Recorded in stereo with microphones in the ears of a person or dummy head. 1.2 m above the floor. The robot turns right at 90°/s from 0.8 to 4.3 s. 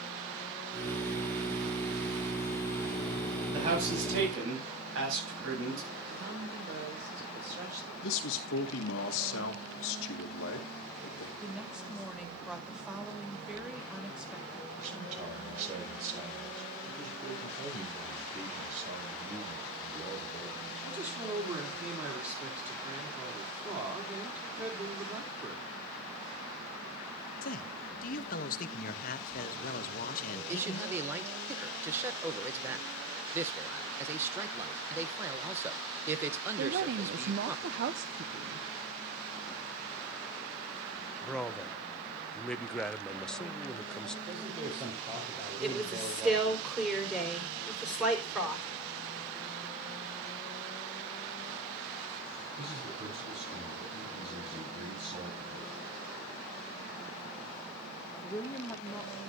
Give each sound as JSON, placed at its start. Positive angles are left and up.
{"t": 3.5, "sound": "a man speaking", "azimuth_deg": -155, "distance_m": 7.0}
{"t": 6.1, "sound": "a woman speaking", "side_deg": -65, "distance_m": 5.5}
{"t": 8.0, "sound": "a man speaking", "side_deg": 80, "distance_m": 2.0}
{"t": 11.4, "sound": "a woman speaking", "side_deg": -5, "distance_m": 1.9}
{"t": 14.8, "sound": "a man speaking", "side_deg": -45, "distance_m": 7.0}
{"t": 20.8, "sound": "a man speaking", "side_deg": -40, "distance_m": 3.0}
{"t": 27.4, "sound": "a man speaking", "side_deg": 45, "distance_m": 0.9}
{"t": 30.5, "sound": "a man speaking", "side_deg": -10, "distance_m": 0.9}
{"t": 36.6, "sound": "a woman speaking", "side_deg": -60, "distance_m": 0.6}
{"t": 41.2, "sound": "a man speaking", "side_deg": 5, "distance_m": 0.6}
{"t": 44.3, "sound": "a man speaking", "side_deg": -35, "distance_m": 4.0}
{"t": 45.6, "sound": "a woman speaking", "side_deg": -5, "distance_m": 4.0}
{"t": 52.6, "sound": "a man speaking", "side_deg": -35, "distance_m": 4.0}
{"t": 58.1, "sound": "a woman speaking", "side_deg": 10, "distance_m": 1.2}